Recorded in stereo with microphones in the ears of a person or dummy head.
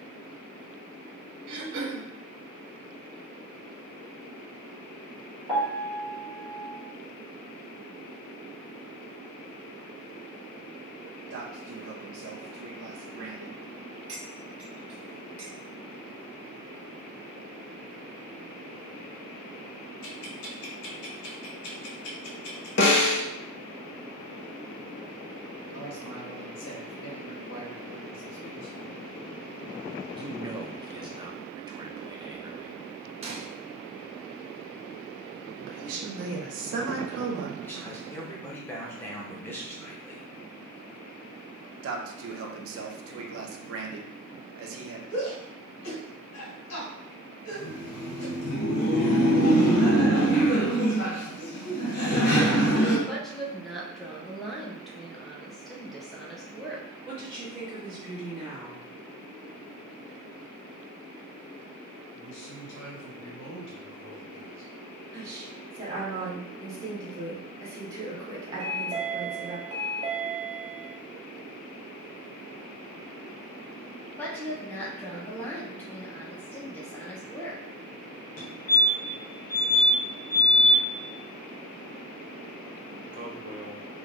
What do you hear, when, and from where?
1.5 s throat clearing: 60° right (ahead or behind), 1.3 m
5.5 s a piano: 5° left (ahead or behind), 1.7 m
11.3 s a man speaking: 65° right (ahead or behind), 0.7 m
14.1 s cutlery clinking: 30° right (ahead or behind), 0.8 m
20.0 s ticking: 75° left (ahead or behind), 1.4 m
22.8 s a snare drum: 60° left (ahead or behind), 0.8 m
25.7 s a man speaking: 75° left (ahead or behind), 1.6 m
30.2 s a man speaking: 20° right (ahead or behind), 0.6 m
33.2 s a gunshot: 35° right (ahead or behind), 0.6 m
35.6 s a woman speaking: 70° right (ahead or behind), 1.0 m
37.6 s a man speaking: 10° left (ahead or behind), 1.0 m
41.8 s a man speaking: 70° right (ahead or behind), 0.8 m
45.1 s a shout: 65° left (ahead or behind), 2 m
47.5 s laughter: 60° left (ahead or behind), 1.4 m
53.1 s a woman speaking: centre (ahead or behind), 0.9 m
57.0 s a woman speaking: 15° right (ahead or behind), 1.8 m
62.1 s a man speaking: 70° left (ahead or behind), 1.8 m
65.1 s a woman speaking: 20° right (ahead or behind), 1.3 m
68.6 s a chime: 30° right (ahead or behind), 0.6 m
74.2 s a woman speaking: 10° left (ahead or behind), 0.7 m
78.4 s a fire alarm: 40° left (ahead or behind), 1.1 m
83.0 s a man speaking: 40° right (ahead or behind), 0.7 m